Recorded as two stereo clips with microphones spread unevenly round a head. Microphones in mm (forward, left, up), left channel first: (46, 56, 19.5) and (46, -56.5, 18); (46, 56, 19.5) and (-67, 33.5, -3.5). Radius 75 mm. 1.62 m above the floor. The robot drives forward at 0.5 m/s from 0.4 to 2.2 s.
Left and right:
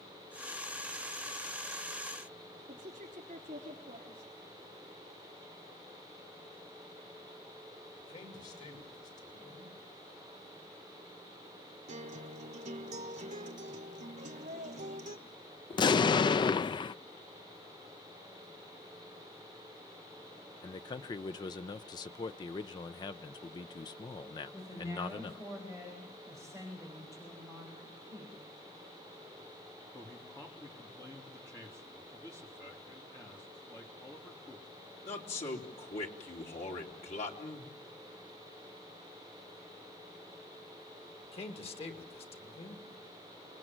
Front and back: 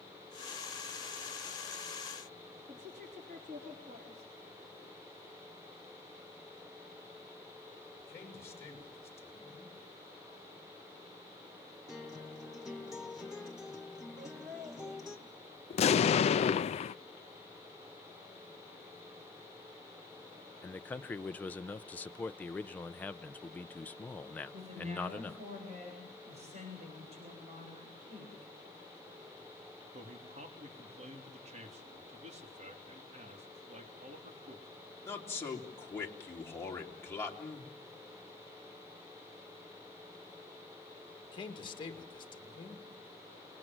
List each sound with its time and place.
2.7 s a woman speaking: 130° right, 4 m
8.0 s a man speaking: 75° left, 8 m
11.9 s a guitar: 85° right, 1.4 m
14.2 s laughter: 125° right, 5 m
15.7 s an explosion: 40° left, 0.5 m
20.6 s a man speaking: 65° left, 0.6 m
24.5 s a woman speaking: 165° left, 8.5 m
29.9 s a man speaking: 165° left, 3 m
35.0 s a man speaking: 80° left, 3.5 m
41.2 s a man speaking: 55° left, 2.5 m